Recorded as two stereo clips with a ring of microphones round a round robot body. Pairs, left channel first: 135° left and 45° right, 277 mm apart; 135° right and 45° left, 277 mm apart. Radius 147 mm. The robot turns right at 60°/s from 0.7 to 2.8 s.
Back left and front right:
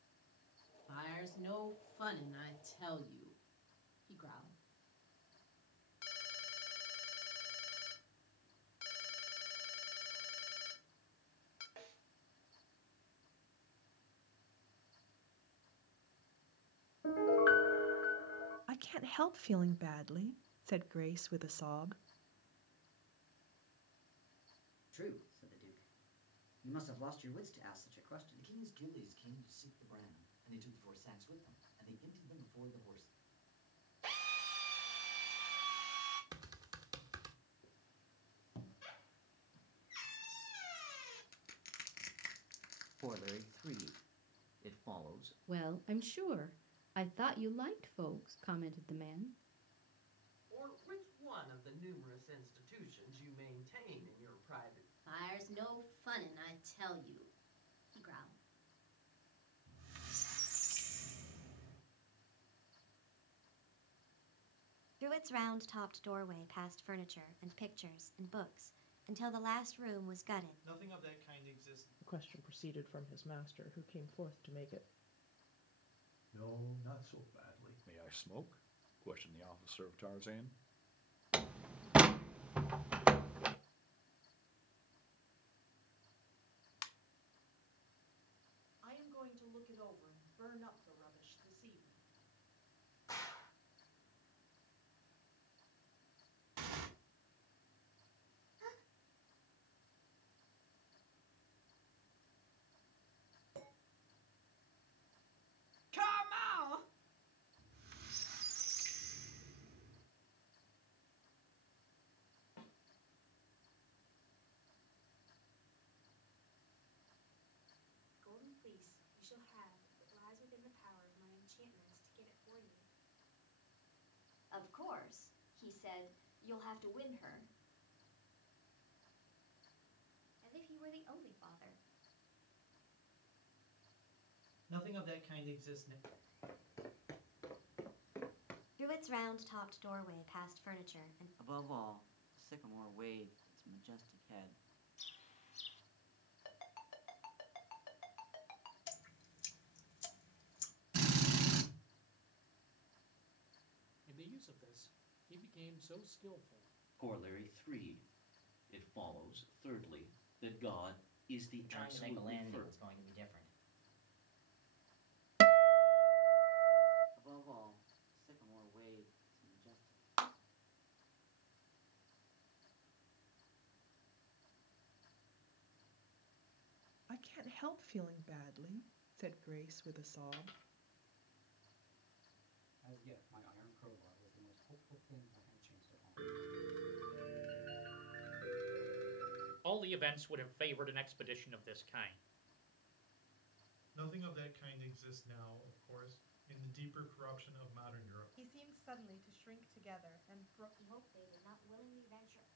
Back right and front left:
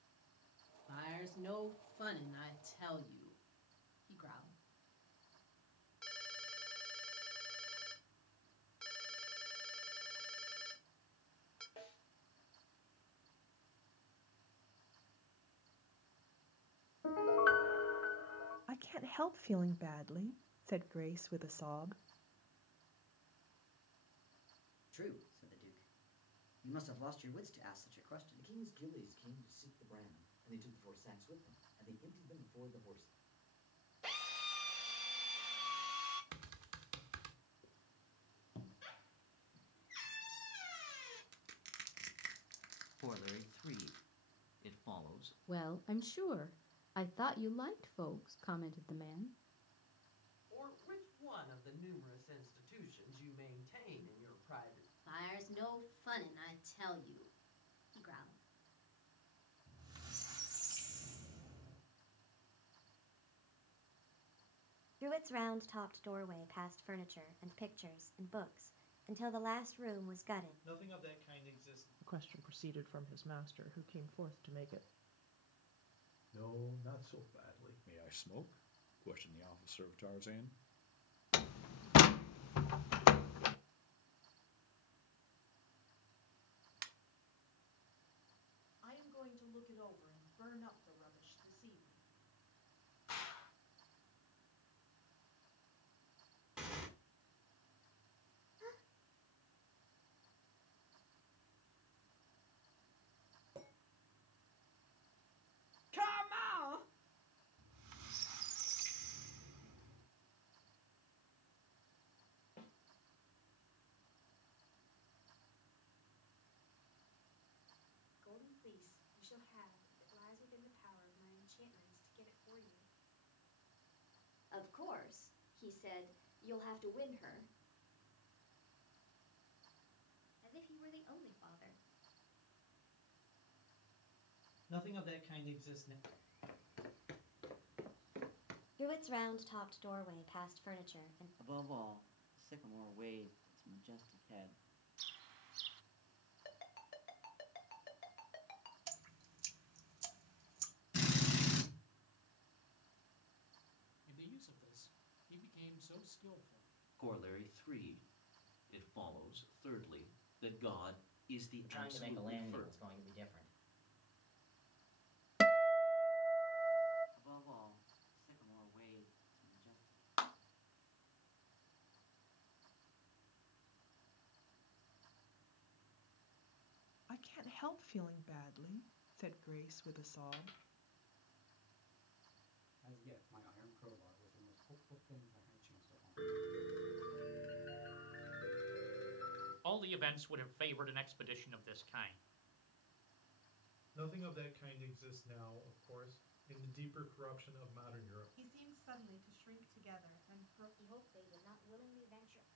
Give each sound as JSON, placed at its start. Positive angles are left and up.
{"t": 0.9, "sound": "a woman speaking", "azimuth_deg": 95, "distance_m": 1.8}
{"t": 6.0, "sound": "a ringtone", "azimuth_deg": 140, "distance_m": 0.9}
{"t": 11.8, "sound": "a snare drum", "azimuth_deg": -65, "distance_m": 3.5}
{"t": 17.0, "sound": "a piano", "azimuth_deg": -175, "distance_m": 1.3}
{"t": 18.7, "sound": "a woman speaking", "azimuth_deg": -35, "distance_m": 0.6}
{"t": 24.9, "sound": "a man speaking", "azimuth_deg": 180, "distance_m": 2.0}
{"t": 28.4, "sound": "a man speaking", "azimuth_deg": -50, "distance_m": 3.5}
{"t": 34.0, "sound": "a drill", "azimuth_deg": -45, "distance_m": 4.0}
{"t": 36.3, "sound": "typing on a keyboard", "azimuth_deg": 30, "distance_m": 1.0}
{"t": 37.6, "sound": "a squeak", "azimuth_deg": 170, "distance_m": 1.8}
{"t": 41.3, "sound": "crushing", "azimuth_deg": 85, "distance_m": 1.2}
{"t": 43.0, "sound": "a man speaking", "azimuth_deg": -125, "distance_m": 1.1}
{"t": 45.5, "sound": "a woman speaking", "azimuth_deg": -70, "distance_m": 0.7}
{"t": 50.5, "sound": "a woman speaking", "azimuth_deg": -90, "distance_m": 4.0}
{"t": 55.1, "sound": "a woman speaking", "azimuth_deg": -90, "distance_m": 2.5}
{"t": 59.7, "sound": "a squeak", "azimuth_deg": -30, "distance_m": 1.6}
{"t": 65.0, "sound": "a woman speaking", "azimuth_deg": -35, "distance_m": 1.0}
{"t": 70.6, "sound": "a man speaking", "azimuth_deg": -70, "distance_m": 3.5}
{"t": 72.0, "sound": "a woman speaking", "azimuth_deg": 75, "distance_m": 0.5}
{"t": 76.3, "sound": "a man speaking", "azimuth_deg": 175, "distance_m": 2.0}
{"t": 77.9, "sound": "a man speaking", "azimuth_deg": -145, "distance_m": 0.9}
{"t": 81.3, "sound": "a door slam", "azimuth_deg": -130, "distance_m": 0.5}
{"t": 86.8, "sound": "a ringtone", "azimuth_deg": 105, "distance_m": 0.8}
{"t": 88.8, "sound": "a woman speaking", "azimuth_deg": -85, "distance_m": 4.5}
{"t": 93.1, "sound": "a gunshot", "azimuth_deg": -145, "distance_m": 1.6}
{"t": 96.6, "sound": "tearing paper", "azimuth_deg": -40, "distance_m": 2.5}
{"t": 98.6, "sound": "a gasp", "azimuth_deg": -40, "distance_m": 3.0}
{"t": 103.5, "sound": "a clink", "azimuth_deg": -30, "distance_m": 3.5}
{"t": 105.9, "sound": "a shout", "azimuth_deg": -35, "distance_m": 1.9}
{"t": 107.6, "sound": "a squeak", "azimuth_deg": 15, "distance_m": 1.0}
{"t": 112.6, "sound": "a snare drum", "azimuth_deg": 160, "distance_m": 1.9}
{"t": 118.2, "sound": "a woman speaking", "azimuth_deg": -85, "distance_m": 4.5}
{"t": 124.5, "sound": "a woman speaking", "azimuth_deg": 165, "distance_m": 2.5}
{"t": 130.4, "sound": "a woman speaking", "azimuth_deg": -85, "distance_m": 2.0}
{"t": 134.7, "sound": "a man speaking", "azimuth_deg": -70, "distance_m": 3.5}
{"t": 136.0, "sound": "footsteps", "azimuth_deg": -145, "distance_m": 1.5}
{"t": 138.8, "sound": "a woman speaking", "azimuth_deg": 150, "distance_m": 1.5}
{"t": 141.4, "sound": "a man speaking", "azimuth_deg": -20, "distance_m": 1.1}
{"t": 145.0, "sound": "a bird", "azimuth_deg": 65, "distance_m": 0.5}
{"t": 146.4, "sound": "a ringtone", "azimuth_deg": 170, "distance_m": 1.7}
{"t": 148.9, "sound": "dripping", "azimuth_deg": 85, "distance_m": 0.8}
{"t": 150.9, "sound": "a drill", "azimuth_deg": -80, "distance_m": 3.5}
{"t": 154.1, "sound": "a man speaking", "azimuth_deg": -130, "distance_m": 2.0}
{"t": 157.0, "sound": "a man speaking", "azimuth_deg": -160, "distance_m": 2.5}
{"t": 161.6, "sound": "a man speaking", "azimuth_deg": -45, "distance_m": 4.0}
{"t": 165.4, "sound": "a guitar", "azimuth_deg": -45, "distance_m": 0.6}
{"t": 167.2, "sound": "a man speaking", "azimuth_deg": -120, "distance_m": 2.5}
{"t": 170.2, "sound": "a clap", "azimuth_deg": -85, "distance_m": 1.4}
{"t": 177.1, "sound": "a woman speaking", "azimuth_deg": -100, "distance_m": 0.8}
{"t": 180.3, "sound": "a dropped coin", "azimuth_deg": -175, "distance_m": 2.0}
{"t": 182.8, "sound": "a man speaking", "azimuth_deg": -40, "distance_m": 3.5}
{"t": 186.2, "sound": "a piano", "azimuth_deg": -85, "distance_m": 5.0}
{"t": 189.6, "sound": "a man speaking", "azimuth_deg": 15, "distance_m": 1.1}
{"t": 193.9, "sound": "a man speaking", "azimuth_deg": -40, "distance_m": 4.0}
{"t": 198.4, "sound": "a woman speaking", "azimuth_deg": 40, "distance_m": 1.4}
{"t": 200.8, "sound": "a woman speaking", "azimuth_deg": -45, "distance_m": 3.5}